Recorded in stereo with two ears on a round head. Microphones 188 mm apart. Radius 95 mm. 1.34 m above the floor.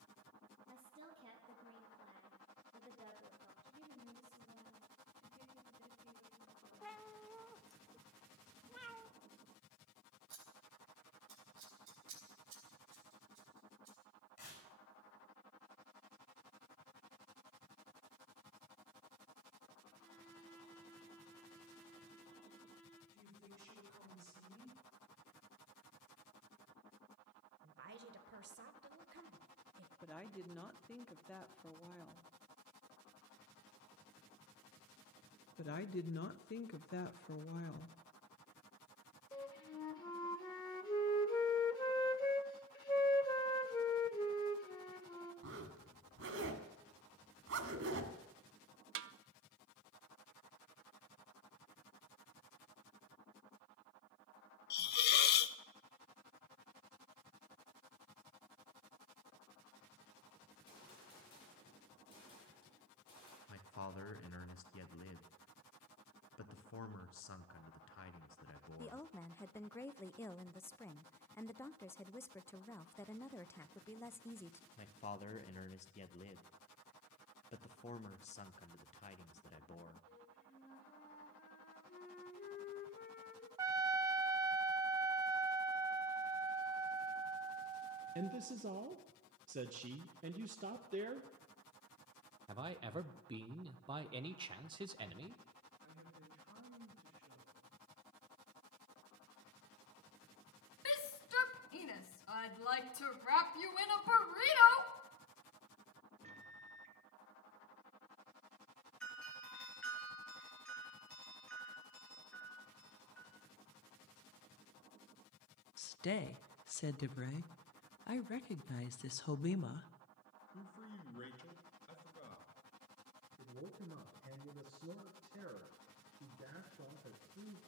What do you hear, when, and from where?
0.7 s a woman speaking: 25° right (ahead or behind), 3 m
3.6 s a woman speaking: 30° right (ahead or behind), 4 m
6.8 s a cat meowing: centre (ahead or behind), 0.9 m
10.3 s scissors: 60° right (ahead or behind), 4 m
14.4 s tearing paper: 35° left (ahead or behind), 6.5 m
19.9 s a violin: 10° left (ahead or behind), 4 m
23.1 s a woman speaking: 15° right (ahead or behind), 6.5 m
27.6 s a woman speaking: 55° right (ahead or behind), 1.4 m
30.0 s a woman speaking: 5° left (ahead or behind), 1.0 m
35.6 s a woman speaking: 50° left (ahead or behind), 0.7 m
39.3 s a flute: 20° left (ahead or behind), 1.5 m
45.4 s a zipper: 65° right (ahead or behind), 1.9 m
49.0 s a snare drum: 65° right (ahead or behind), 0.6 m
54.7 s a hiss: 50° left (ahead or behind), 0.7 m
60.5 s a gunshot: 25° left (ahead or behind), 10 m
63.5 s a man speaking: 65° left (ahead or behind), 1.0 m
68.8 s a woman speaking: 10° left (ahead or behind), 0.6 m
74.8 s a man speaking: 30° left (ahead or behind), 0.8 m
80.1 s a flute: 40° left (ahead or behind), 1.8 m
83.6 s a trumpet: 15° right (ahead or behind), 0.7 m
88.2 s a man speaking: 35° right (ahead or behind), 0.8 m
92.5 s a man speaking: 25° right (ahead or behind), 0.8 m
95.8 s a man speaking: 70° right (ahead or behind), 2 m
100.8 s a shout: 70° left (ahead or behind), 1.1 m
106.2 s a microwave: 35° right (ahead or behind), 1.0 m
109.0 s a doorbell: 5° left (ahead or behind), 4 m
115.8 s a woman speaking: 50° left (ahead or behind), 0.5 m
120.5 s a man speaking: 35° left (ahead or behind), 2.5 m
123.4 s a man speaking: 50° right (ahead or behind), 1.5 m